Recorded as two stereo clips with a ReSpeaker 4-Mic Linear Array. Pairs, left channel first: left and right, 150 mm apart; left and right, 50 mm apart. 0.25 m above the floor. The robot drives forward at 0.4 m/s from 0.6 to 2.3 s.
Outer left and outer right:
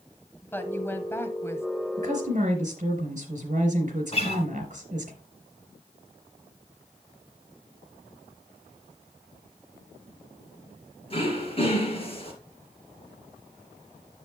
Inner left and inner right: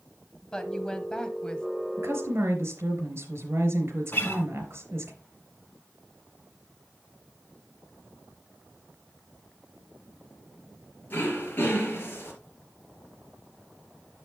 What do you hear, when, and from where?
0.4 s a woman speaking: 15° left (ahead or behind), 1.2 m; by 1.7 s 20° left (ahead or behind), 1.0 m
2.0 s a woman speaking: 55° right (ahead or behind), 3.5 m
4.1 s a guitar: 45° left (ahead or behind), 2.5 m
11.1 s throat clearing: 40° left (ahead or behind), 3.5 m